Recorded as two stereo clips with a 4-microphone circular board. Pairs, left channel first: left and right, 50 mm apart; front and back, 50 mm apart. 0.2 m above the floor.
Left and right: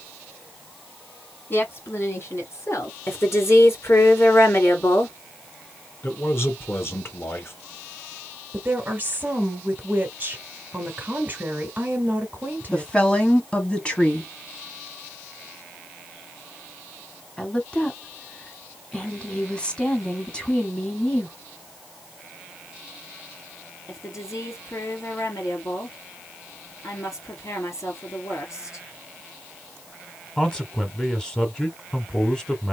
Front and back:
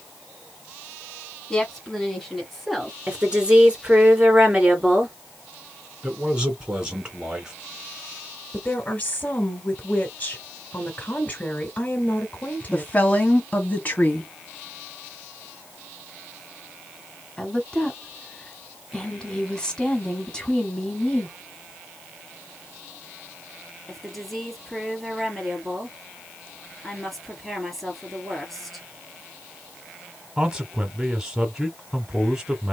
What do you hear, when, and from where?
1.5 s a woman speaking: 75° left, 1.7 m; by 3.0 s 95° left, 3 m
3.1 s a woman speaking: 110° left, 2.5 m
6.0 s a man speaking: 110° left, 2.5 m
8.5 s a woman speaking: 50° right, 1.4 m
12.7 s a woman speaking: 35° left, 1.7 m
17.4 s a woman speaking: 50° left, 1.3 m
23.9 s a woman speaking: 90° left, 3 m
30.4 s a man speaking: 135° left, 1.0 m